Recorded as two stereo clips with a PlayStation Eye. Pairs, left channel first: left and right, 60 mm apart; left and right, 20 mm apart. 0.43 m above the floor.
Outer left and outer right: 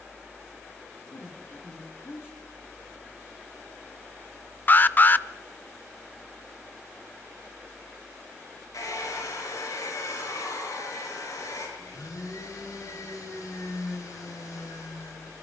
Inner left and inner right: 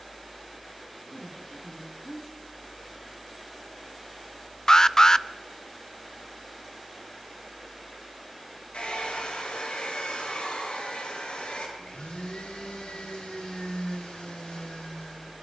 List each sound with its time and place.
1.1 s a woman speaking: 45° left (ahead or behind), 7.5 m
4.7 s an alarm: 30° left (ahead or behind), 0.6 m
8.7 s a hair dryer: 75° left (ahead or behind), 8.5 m
11.8 s a blender: 75° left (ahead or behind), 10 m